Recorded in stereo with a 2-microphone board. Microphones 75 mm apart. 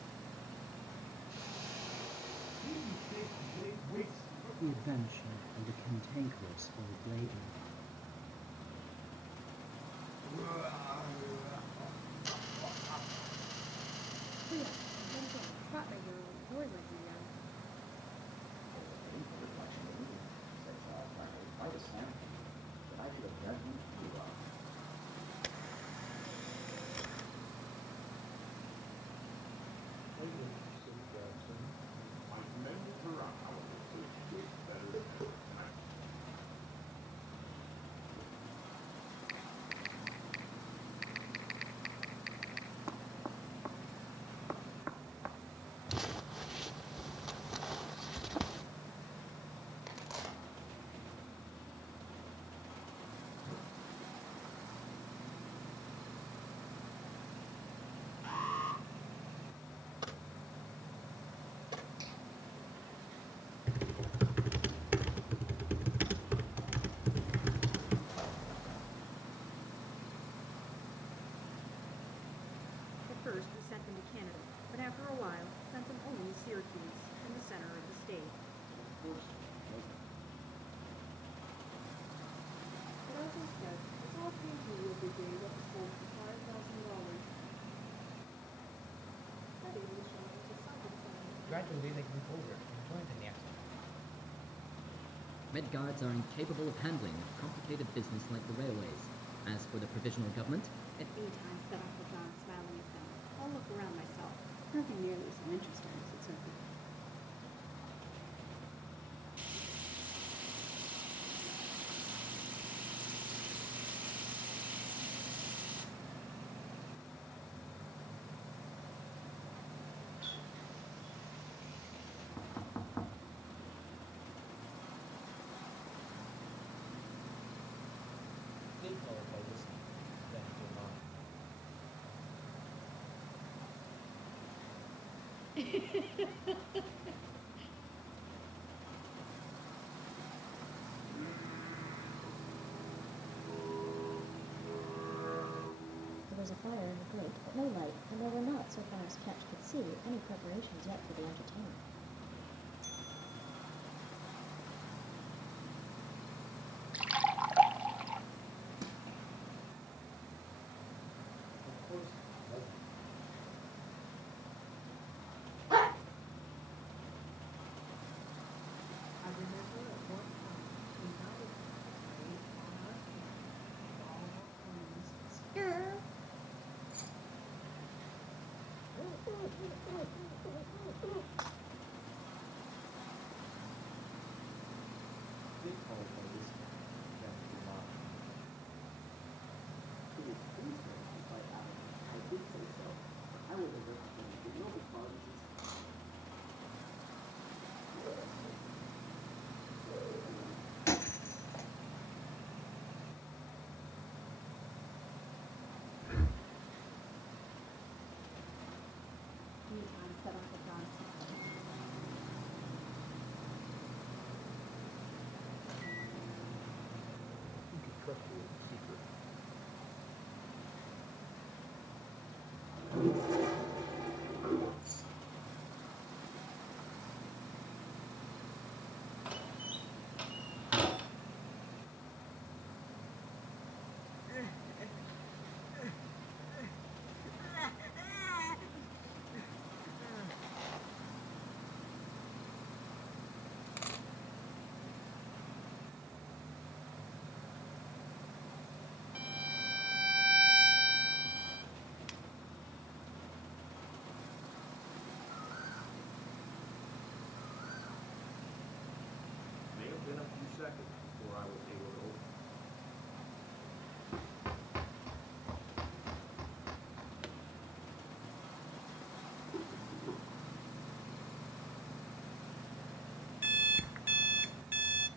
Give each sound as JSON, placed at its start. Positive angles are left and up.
{"t": 1.3, "sound": "a hiss", "side_deg": -20, "distance_m": 9.5}
{"t": 2.6, "sound": "a man speaking", "side_deg": 5, "distance_m": 6.5}
{"t": 4.6, "sound": "a woman speaking", "side_deg": -35, "distance_m": 1.9}
{"t": 10.2, "sound": "laughter", "side_deg": -30, "distance_m": 1.8}
{"t": 12.2, "sound": "a dropped coin", "side_deg": 5, "distance_m": 6.5}
{"t": 14.5, "sound": "a woman speaking", "side_deg": -40, "distance_m": 1.9}
{"t": 18.7, "sound": "a man speaking", "side_deg": -70, "distance_m": 6.5}
{"t": 25.4, "sound": "a camera shutter", "side_deg": 15, "distance_m": 0.9}
{"t": 30.2, "sound": "a man speaking", "side_deg": -80, "distance_m": 8.5}
{"t": 32.3, "sound": "a man speaking", "side_deg": -70, "distance_m": 6.0}
{"t": 34.7, "sound": "tapping", "side_deg": -55, "distance_m": 5.5}
{"t": 39.3, "sound": "typing on a keyboard", "side_deg": -10, "distance_m": 2.0}
{"t": 42.9, "sound": "knocking", "side_deg": -35, "distance_m": 1.0}
{"t": 45.9, "sound": "crumpling", "side_deg": -5, "distance_m": 0.6}
{"t": 49.9, "sound": "a crack", "side_deg": -5, "distance_m": 5.5}
{"t": 53.4, "sound": "a whoosh", "side_deg": -5, "distance_m": 3.5}
{"t": 58.2, "sound": "an alarm", "side_deg": 20, "distance_m": 3.0}
{"t": 60.0, "sound": "hammering", "side_deg": -75, "distance_m": 8.5}
{"t": 62.0, "sound": "a finger snap", "side_deg": -70, "distance_m": 4.0}
{"t": 63.7, "sound": "typing on a keyboard", "side_deg": -25, "distance_m": 1.5}
{"t": 68.1, "sound": "an explosion", "side_deg": 5, "distance_m": 4.0}
{"t": 73.1, "sound": "a woman speaking", "side_deg": -20, "distance_m": 1.7}
{"t": 78.8, "sound": "a man speaking", "side_deg": -30, "distance_m": 3.5}
{"t": 83.1, "sound": "a woman speaking", "side_deg": -20, "distance_m": 7.0}
{"t": 89.6, "sound": "a woman speaking", "side_deg": -35, "distance_m": 3.5}
{"t": 91.5, "sound": "a man speaking", "side_deg": 10, "distance_m": 2.5}
{"t": 95.5, "sound": "a man speaking", "side_deg": 10, "distance_m": 1.4}
{"t": 101.2, "sound": "a woman speaking", "side_deg": -10, "distance_m": 2.5}
{"t": 104.7, "sound": "a woman speaking", "side_deg": -30, "distance_m": 1.9}
{"t": 109.4, "sound": "frying", "side_deg": -20, "distance_m": 2.5}
{"t": 120.2, "sound": "a running tap", "side_deg": -20, "distance_m": 8.5}
{"t": 122.4, "sound": "knocking", "side_deg": 30, "distance_m": 1.0}
{"t": 128.8, "sound": "a man speaking", "side_deg": 0, "distance_m": 4.0}
{"t": 135.6, "sound": "a giggle", "side_deg": -5, "distance_m": 3.0}
{"t": 141.0, "sound": "singing", "side_deg": -80, "distance_m": 5.5}
{"t": 146.3, "sound": "a woman speaking", "side_deg": -60, "distance_m": 2.5}
{"t": 152.8, "sound": "a bell", "side_deg": -50, "distance_m": 1.2}
{"t": 156.9, "sound": "a splash", "side_deg": -20, "distance_m": 0.5}
{"t": 158.8, "sound": "crushing", "side_deg": -60, "distance_m": 4.0}
{"t": 161.7, "sound": "a man speaking", "side_deg": -30, "distance_m": 8.5}
{"t": 165.7, "sound": "a dog barking", "side_deg": -90, "distance_m": 6.0}
{"t": 169.2, "sound": "a woman speaking", "side_deg": -10, "distance_m": 6.5}
{"t": 175.6, "sound": "a child speaking", "side_deg": -10, "distance_m": 0.7}
{"t": 176.9, "sound": "keys jangling", "side_deg": -20, "distance_m": 0.8}
{"t": 179.0, "sound": "a squeak", "side_deg": 50, "distance_m": 0.5}
{"t": 181.4, "sound": "breaking glass", "side_deg": -65, "distance_m": 5.0}
{"t": 185.6, "sound": "a man speaking", "side_deg": -30, "distance_m": 4.5}
{"t": 190.2, "sound": "a man speaking", "side_deg": -65, "distance_m": 5.0}
{"t": 195.6, "sound": "a dropped coin", "side_deg": -40, "distance_m": 7.0}
{"t": 197.9, "sound": "a zipper", "side_deg": -35, "distance_m": 5.5}
{"t": 200.9, "sound": "breaking glass", "side_deg": 35, "distance_m": 0.7}
{"t": 206.0, "sound": "breathing", "side_deg": 30, "distance_m": 1.2}
{"t": 209.7, "sound": "a woman speaking", "side_deg": -45, "distance_m": 4.0}
{"t": 211.2, "sound": "a microwave", "side_deg": -60, "distance_m": 2.5}
{"t": 215.6, "sound": "a microwave", "side_deg": -5, "distance_m": 5.5}
{"t": 217.7, "sound": "a man speaking", "side_deg": -35, "distance_m": 3.0}
{"t": 222.8, "sound": "a toilet flushing", "side_deg": -65, "distance_m": 4.0}
{"t": 224.8, "sound": "keys jangling", "side_deg": -75, "distance_m": 4.5}
{"t": 229.2, "sound": "a door slam", "side_deg": -20, "distance_m": 1.7}
{"t": 234.3, "sound": "crying", "side_deg": 30, "distance_m": 0.6}
{"t": 240.3, "sound": "a crack", "side_deg": 0, "distance_m": 9.5}
{"t": 243.7, "sound": "a dropped coin", "side_deg": 30, "distance_m": 0.9}
{"t": 249.2, "sound": "a violin", "side_deg": -15, "distance_m": 1.1}
{"t": 252.1, "sound": "a ringtone", "side_deg": -5, "distance_m": 1.2}
{"t": 255.3, "sound": "a bird", "side_deg": -65, "distance_m": 5.0}
{"t": 259.7, "sound": "a man speaking", "side_deg": 10, "distance_m": 7.0}
{"t": 264.1, "sound": "hammering", "side_deg": -30, "distance_m": 9.5}
{"t": 267.2, "sound": "a pop", "side_deg": -15, "distance_m": 0.7}
{"t": 269.5, "sound": "a rattle", "side_deg": -20, "distance_m": 5.5}
{"t": 273.4, "sound": "an alarm clock", "side_deg": -25, "distance_m": 0.6}